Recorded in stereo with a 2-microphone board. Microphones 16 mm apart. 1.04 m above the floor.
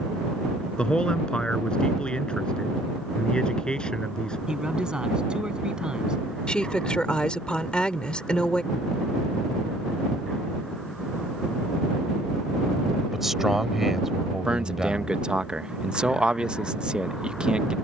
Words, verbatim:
The whole empire was deeply interested in the education of these. He rubbed his eyes two or three times. She fixed her eyes upon Agnes in a way. But strong hands were holding Fern's a damn good talker, and so obviously sincere that you can't get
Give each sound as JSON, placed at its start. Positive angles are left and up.
{"t": 0.8, "sound": "a man speaking", "side_deg": 75}
{"t": 4.5, "sound": "a man speaking", "side_deg": -55}
{"t": 6.5, "sound": "a woman speaking", "side_deg": 75}
{"t": 13.1, "sound": "a man speaking", "side_deg": -20}
{"t": 14.4, "sound": "a man speaking", "side_deg": -70}